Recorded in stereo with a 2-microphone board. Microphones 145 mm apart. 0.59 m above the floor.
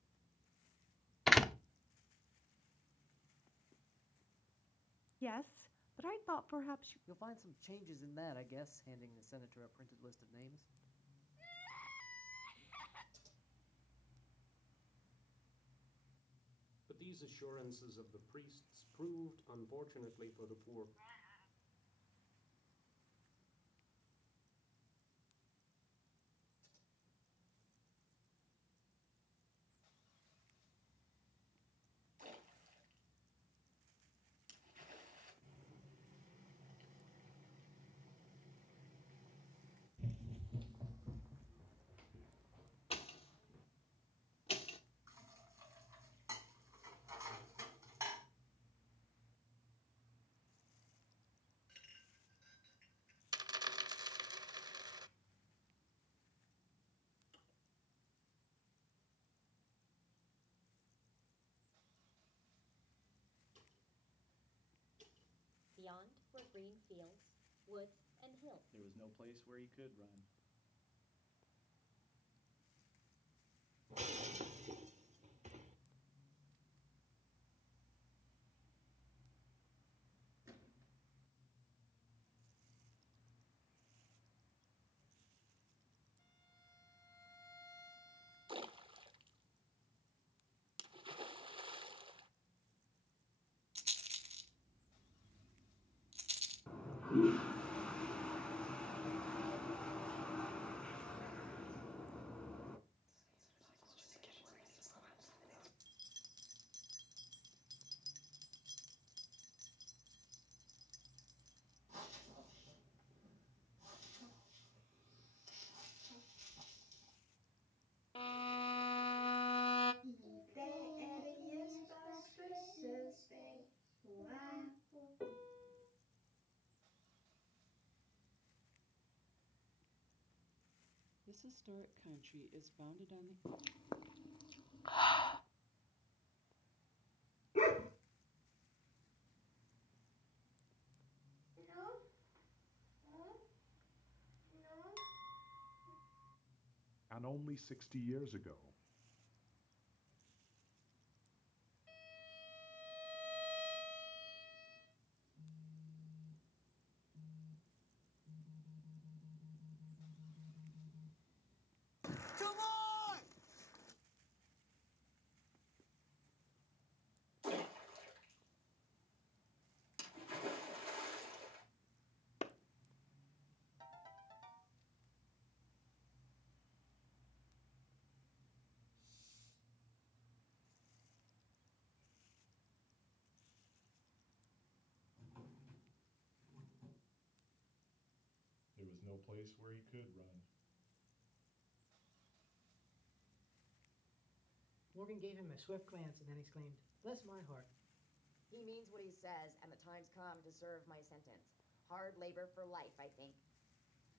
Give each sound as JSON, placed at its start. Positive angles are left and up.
{"t": 1.3, "sound": "a door slam", "side_deg": 0, "distance_m": 0.8}
{"t": 5.2, "sound": "a woman speaking", "side_deg": 15, "distance_m": 0.6}
{"t": 7.1, "sound": "a man speaking", "side_deg": 20, "distance_m": 0.7}
{"t": 11.4, "sound": "crying", "side_deg": 10, "distance_m": 0.9}
{"t": 13.1, "sound": "scissors", "side_deg": -50, "distance_m": 6.5}
{"t": 16.9, "sound": "a man speaking", "side_deg": 30, "distance_m": 2.0}
{"t": 21.0, "sound": "a cat meowing", "side_deg": -10, "distance_m": 2.5}
{"t": 26.6, "sound": "scissors", "side_deg": 15, "distance_m": 5.5}
{"t": 32.2, "sound": "a splash", "side_deg": -65, "distance_m": 3.5}
{"t": 35.4, "sound": "boiling", "side_deg": -60, "distance_m": 4.0}
{"t": 40.0, "sound": "running footsteps", "side_deg": -55, "distance_m": 0.9}
{"t": 42.9, "sound": "a pop", "side_deg": 45, "distance_m": 1.5}
{"t": 45.1, "sound": "dishes clattering", "side_deg": -20, "distance_m": 3.0}
{"t": 51.7, "sound": "a clink", "side_deg": 5, "distance_m": 6.0}
{"t": 53.3, "sound": "a dropped coin", "side_deg": -30, "distance_m": 0.6}
{"t": 57.3, "sound": "dishes clattering", "side_deg": -40, "distance_m": 8.5}
{"t": 63.5, "sound": "a pop", "side_deg": -55, "distance_m": 9.0}
{"t": 65.8, "sound": "a woman speaking", "side_deg": -30, "distance_m": 1.9}
{"t": 68.7, "sound": "a man speaking", "side_deg": -5, "distance_m": 1.3}
{"t": 73.9, "sound": "breaking glass", "side_deg": -50, "distance_m": 1.1}
{"t": 80.5, "sound": "a gunshot", "side_deg": -20, "distance_m": 4.0}
{"t": 86.2, "sound": "a violin", "side_deg": 25, "distance_m": 2.5}
{"t": 88.5, "sound": "a splash", "side_deg": -35, "distance_m": 0.7}
{"t": 93.8, "sound": "a rattle", "side_deg": -45, "distance_m": 1.0}
{"t": 96.7, "sound": "a toilet flushing", "side_deg": 5, "distance_m": 2.0}
{"t": 103.1, "sound": "whispering", "side_deg": -5, "distance_m": 1.1}
{"t": 105.8, "sound": "keys jangling", "side_deg": -25, "distance_m": 0.7}
{"t": 111.9, "sound": "breathing", "side_deg": -55, "distance_m": 6.0}
{"t": 118.2, "sound": "a violin", "side_deg": 40, "distance_m": 0.9}
{"t": 120.0, "sound": "singing", "side_deg": -20, "distance_m": 6.5}
{"t": 125.2, "sound": "a piano", "side_deg": -5, "distance_m": 5.5}
{"t": 131.3, "sound": "a woman speaking", "side_deg": -50, "distance_m": 0.9}
{"t": 133.4, "sound": "a pop", "side_deg": 35, "distance_m": 0.6}
{"t": 137.6, "sound": "a dog barking", "side_deg": 50, "distance_m": 2.5}
{"t": 141.6, "sound": "a child speaking", "side_deg": -20, "distance_m": 1.8}
{"t": 145.0, "sound": "a clink", "side_deg": 10, "distance_m": 1.4}
{"t": 147.1, "sound": "a man speaking", "side_deg": 10, "distance_m": 0.7}
{"t": 151.9, "sound": "a violin", "side_deg": 10, "distance_m": 6.0}
{"t": 155.2, "sound": "a phone buzzing", "side_deg": -40, "distance_m": 6.5}
{"t": 162.0, "sound": "a shout", "side_deg": 20, "distance_m": 0.8}
{"t": 167.4, "sound": "a splash", "side_deg": -40, "distance_m": 7.0}
{"t": 172.4, "sound": "a clap", "side_deg": 50, "distance_m": 0.8}
{"t": 173.8, "sound": "a ringtone", "side_deg": -30, "distance_m": 3.0}
{"t": 178.9, "sound": "a hiss", "side_deg": -25, "distance_m": 7.5}
{"t": 185.2, "sound": "a drawer", "side_deg": -15, "distance_m": 3.5}
{"t": 188.8, "sound": "a man speaking", "side_deg": -65, "distance_m": 3.5}
{"t": 194.9, "sound": "a man speaking", "side_deg": -10, "distance_m": 2.0}
{"t": 198.5, "sound": "a woman speaking", "side_deg": 25, "distance_m": 1.6}